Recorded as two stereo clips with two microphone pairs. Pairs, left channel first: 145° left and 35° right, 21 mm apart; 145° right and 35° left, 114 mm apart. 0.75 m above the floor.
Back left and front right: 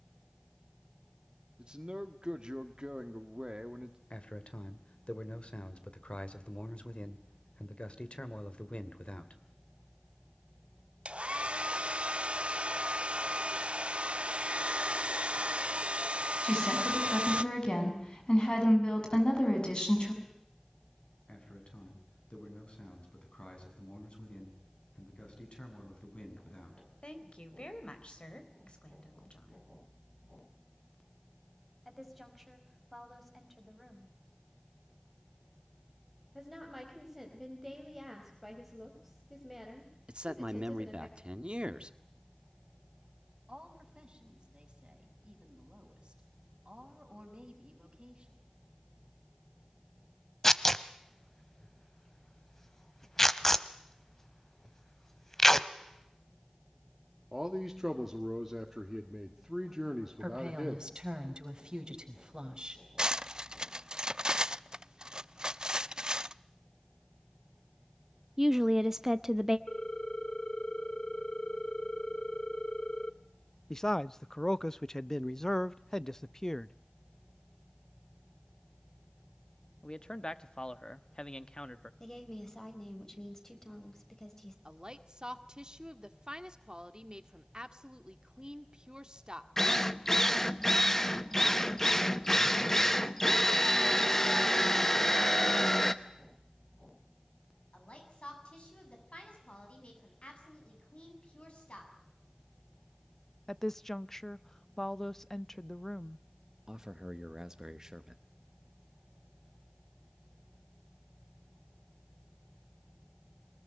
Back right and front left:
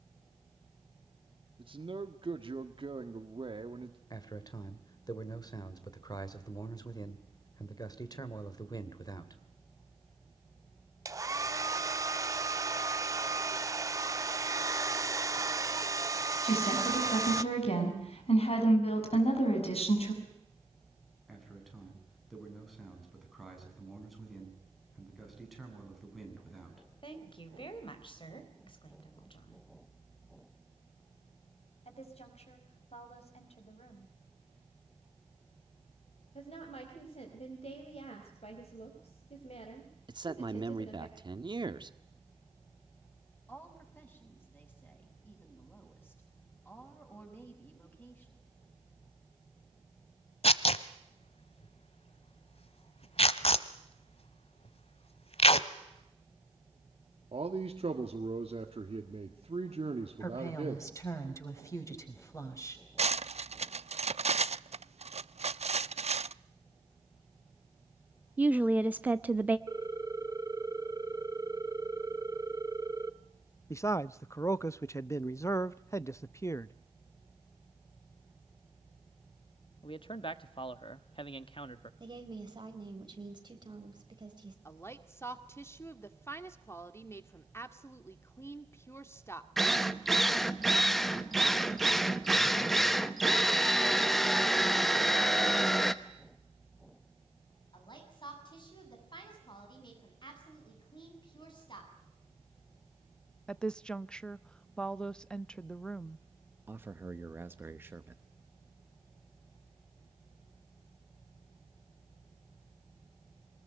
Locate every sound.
1.6 s a man speaking: 5° left, 1.5 m
4.1 s a man speaking: 160° left, 2.5 m
11.1 s a hair dryer: 25° right, 0.9 m
16.4 s a woman speaking: 175° right, 8 m
21.3 s a man speaking: 125° left, 8 m
27.0 s a woman speaking: 175° left, 4 m
31.9 s a woman speaking: 120° right, 5.5 m
36.4 s a woman speaking: 120° right, 4 m
40.1 s a man speaking: 10° right, 1.4 m
43.5 s a woman speaking: 70° right, 6 m
50.4 s tearing paper: 140° right, 0.9 m
57.3 s a man speaking: 50° left, 1.8 m
60.2 s a woman speaking: 80° right, 4.5 m
63.0 s cutlery clinking: 15° left, 0.5 m
68.4 s a woman speaking: straight ahead, 0.7 m
69.7 s a ringtone: 95° left, 1.0 m
73.7 s a man speaking: 175° left, 0.5 m
79.8 s a man speaking: 175° right, 1.0 m
82.0 s a woman speaking: 85° left, 4 m
84.7 s a woman speaking: 80° right, 1.9 m
89.6 s a drill: 125° left, 0.9 m
97.7 s a woman speaking: 170° left, 7 m
103.5 s a woman speaking: 140° left, 0.5 m
106.7 s a man speaking: 5° right, 0.9 m